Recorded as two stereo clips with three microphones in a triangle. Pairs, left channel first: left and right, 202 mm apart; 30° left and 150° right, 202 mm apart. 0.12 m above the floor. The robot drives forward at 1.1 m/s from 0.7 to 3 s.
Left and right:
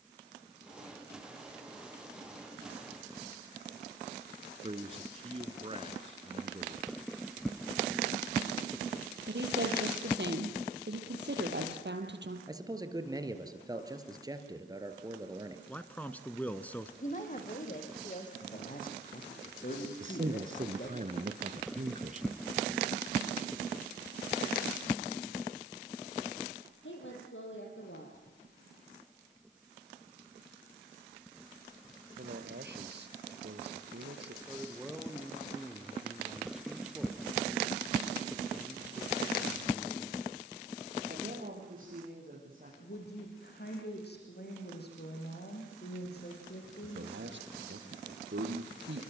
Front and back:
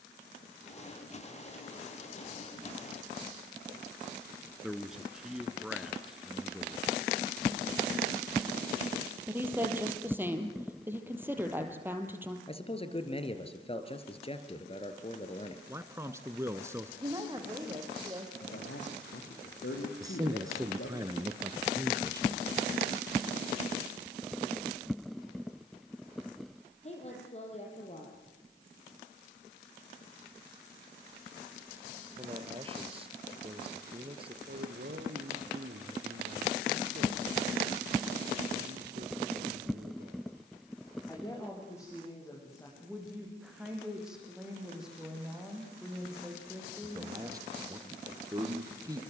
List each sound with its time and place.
4.6 s a man speaking: 65° right, 1.2 m
9.3 s a woman speaking: 70° right, 3.5 m
12.5 s a man speaking: 25° right, 3 m
15.7 s a man speaking: 160° left, 1.2 m
17.0 s a woman speaking: 140° left, 5 m
18.4 s a man speaking: 45° left, 6 m
20.0 s a man speaking: 90° right, 1.5 m
26.8 s a woman speaking: 85° left, 5 m
32.2 s a man speaking: 95° right, 2 m
34.5 s a man speaking: 175° right, 3 m
41.1 s a woman speaking: 45° right, 7 m
42.8 s a woman speaking: 125° left, 6 m
46.8 s a man speaking: 80° right, 4.5 m